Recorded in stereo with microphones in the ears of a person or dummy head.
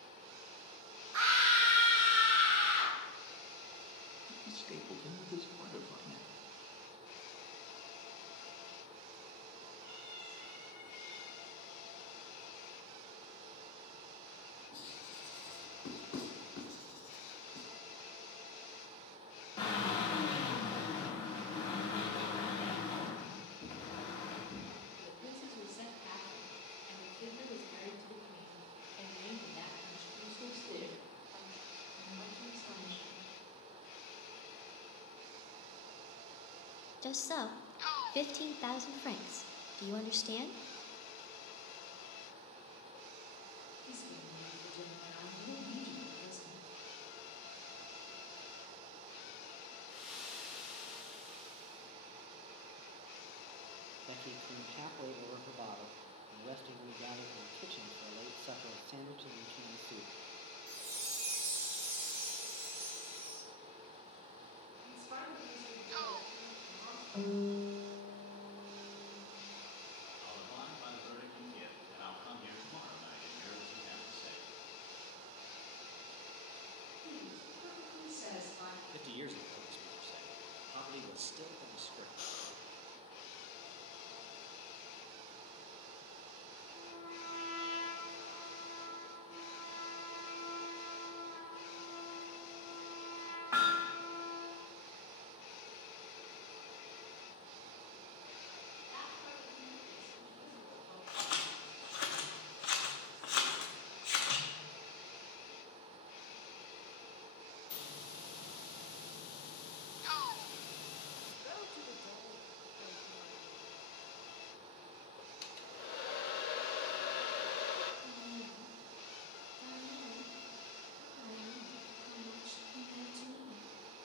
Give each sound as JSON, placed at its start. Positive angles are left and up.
{"t": 1.1, "sound": "a scream", "side_deg": -75, "distance_m": 0.7}
{"t": 4.3, "sound": "a man speaking", "side_deg": 0, "distance_m": 0.9}
{"t": 9.8, "sound": "a cat meowing", "side_deg": -10, "distance_m": 2.5}
{"t": 14.7, "sound": "writing", "side_deg": 85, "distance_m": 4.0}
{"t": 19.6, "sound": "a drill", "side_deg": 25, "distance_m": 1.8}
{"t": 25.0, "sound": "a woman speaking", "side_deg": 45, "distance_m": 3.5}
{"t": 30.1, "sound": "a woman speaking", "side_deg": -10, "distance_m": 1.4}
{"t": 37.0, "sound": "a woman speaking", "side_deg": 15, "distance_m": 0.5}
{"t": 43.9, "sound": "a woman speaking", "side_deg": 80, "distance_m": 2.0}
{"t": 49.9, "sound": "frying", "side_deg": 0, "distance_m": 0.8}
{"t": 54.1, "sound": "a man speaking", "side_deg": -35, "distance_m": 0.5}
{"t": 60.7, "sound": "a chime", "side_deg": -50, "distance_m": 2.5}
{"t": 64.8, "sound": "a woman speaking", "side_deg": -35, "distance_m": 1.3}
{"t": 67.1, "sound": "a guitar", "side_deg": -10, "distance_m": 2.5}
{"t": 70.2, "sound": "a man speaking", "side_deg": 50, "distance_m": 3.5}
{"t": 77.0, "sound": "a woman speaking", "side_deg": -50, "distance_m": 1.8}
{"t": 78.9, "sound": "a man speaking", "side_deg": -35, "distance_m": 0.7}
{"t": 82.2, "sound": "breathing", "side_deg": 45, "distance_m": 0.5}
{"t": 86.7, "sound": "a trumpet", "side_deg": -35, "distance_m": 1.2}
{"t": 93.5, "sound": "hammering", "side_deg": -15, "distance_m": 0.9}
{"t": 98.9, "sound": "a woman speaking", "side_deg": -75, "distance_m": 3.5}
{"t": 101.1, "sound": "scissors", "side_deg": 55, "distance_m": 1.0}
{"t": 107.7, "sound": "a hiss", "side_deg": 55, "distance_m": 0.7}
{"t": 111.4, "sound": "a woman speaking", "side_deg": 55, "distance_m": 0.8}
{"t": 115.4, "sound": "a hair dryer", "side_deg": 50, "distance_m": 0.8}
{"t": 118.0, "sound": "a woman speaking", "side_deg": -55, "distance_m": 1.2}